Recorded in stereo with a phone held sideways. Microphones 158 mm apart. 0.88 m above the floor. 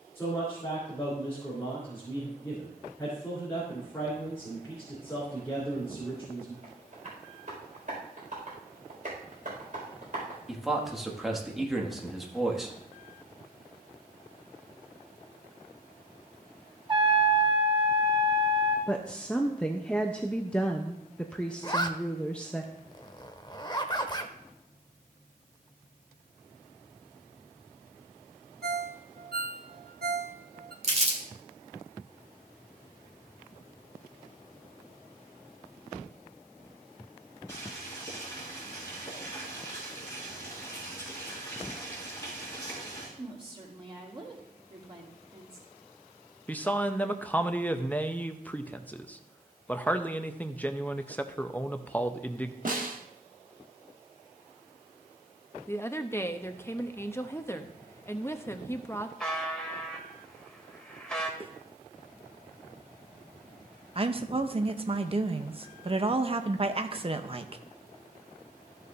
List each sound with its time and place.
0.1 s a man speaking: 15° left (ahead or behind), 3 m
6.6 s tapping: 50° right (ahead or behind), 4.5 m
10.5 s a man speaking: centre (ahead or behind), 1.6 m
16.9 s a trumpet: 35° right (ahead or behind), 2.5 m
18.9 s a woman speaking: 5° left (ahead or behind), 0.6 m
21.6 s a zipper: 25° left (ahead or behind), 0.7 m
28.6 s a ringtone: 80° right, 0.8 m
30.8 s crumpling: 45° right (ahead or behind), 1.7 m
37.5 s boiling: 15° left (ahead or behind), 4 m
43.2 s a woman speaking: 35° right (ahead or behind), 2.5 m
46.5 s a man speaking: 10° left (ahead or behind), 0.6 m
52.6 s a snare drum: 60° right (ahead or behind), 1.3 m
55.7 s a woman speaking: 15° left (ahead or behind), 0.6 m
59.2 s a buzzer: 5° left (ahead or behind), 1.3 m
61.4 s footsteps: 40° right (ahead or behind), 1.0 m
64.0 s a woman speaking: 35° right (ahead or behind), 0.6 m